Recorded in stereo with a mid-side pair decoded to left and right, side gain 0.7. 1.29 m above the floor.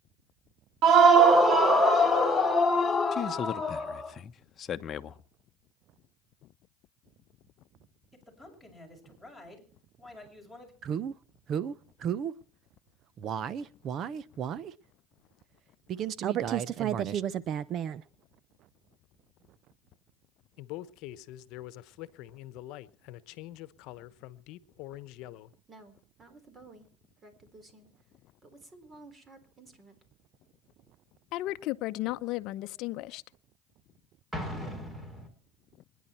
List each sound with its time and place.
0.8 s a scream: 55° right, 0.9 m; by 4.1 s 5° left, 5.5 m
3.1 s a man speaking: 35° left, 1.0 m
8.1 s a man speaking: 10° right, 6.5 m
10.8 s a man speaking: 45° right, 1.0 m
16.2 s a woman speaking: 45° right, 0.6 m
20.6 s a man speaking: 65° left, 1.0 m
25.7 s a woman speaking: 30° right, 4 m
31.3 s a woman speaking: 60° left, 0.7 m
34.3 s an explosion: 20° right, 4 m